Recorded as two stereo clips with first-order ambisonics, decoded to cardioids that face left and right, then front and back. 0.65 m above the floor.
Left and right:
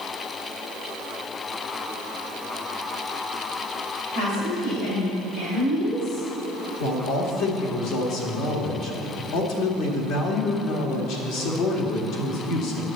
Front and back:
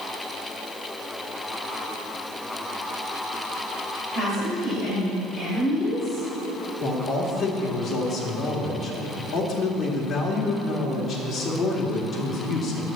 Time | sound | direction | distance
4.1 | a woman speaking | 60° left | 3 m
6.8 | a man speaking | 65° left | 1.8 m